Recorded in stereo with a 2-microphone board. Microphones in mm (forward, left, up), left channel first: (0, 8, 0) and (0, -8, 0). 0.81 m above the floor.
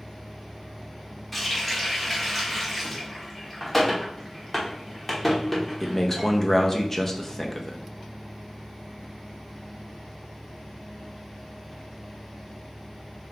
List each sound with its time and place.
1.3 s a running tap: 10° left (ahead or behind), 1.0 m
5.8 s a man speaking: 20° left (ahead or behind), 0.6 m